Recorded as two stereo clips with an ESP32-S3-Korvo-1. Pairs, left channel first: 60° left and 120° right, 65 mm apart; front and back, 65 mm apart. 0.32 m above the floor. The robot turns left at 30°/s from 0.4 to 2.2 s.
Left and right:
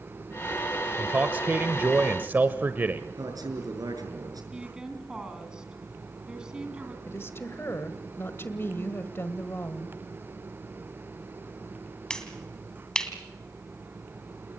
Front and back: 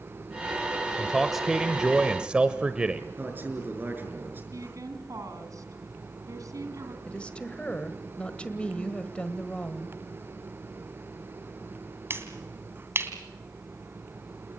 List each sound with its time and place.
1.0 s a man speaking: 85° right, 0.9 m; by 3.1 s 125° right, 0.9 m
3.2 s a man speaking: 120° right, 5.5 m
4.5 s a woman speaking: 165° left, 2.5 m
7.0 s a woman speaking: 65° left, 1.6 m
12.1 s a finger snap: 140° left, 2.5 m